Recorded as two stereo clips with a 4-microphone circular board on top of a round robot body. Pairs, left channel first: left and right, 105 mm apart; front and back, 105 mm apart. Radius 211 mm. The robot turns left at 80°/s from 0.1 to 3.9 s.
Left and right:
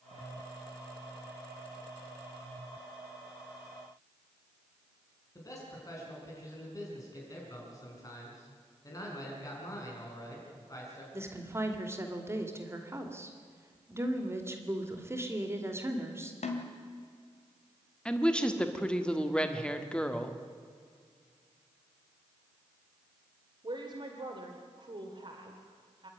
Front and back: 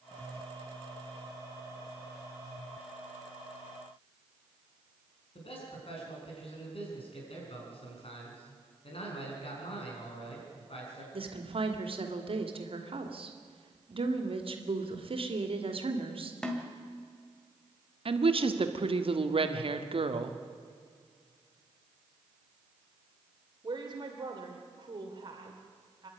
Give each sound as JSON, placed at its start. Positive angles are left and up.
{"t": 5.3, "sound": "a man speaking", "azimuth_deg": 30, "distance_m": 6.5}
{"t": 11.1, "sound": "a woman speaking", "azimuth_deg": -155, "distance_m": 2.5}
{"t": 16.4, "sound": "a snare drum", "azimuth_deg": 85, "distance_m": 2.0}
{"t": 18.1, "sound": "a woman speaking", "azimuth_deg": 170, "distance_m": 1.9}
{"t": 23.6, "sound": "a woman speaking", "azimuth_deg": -130, "distance_m": 2.0}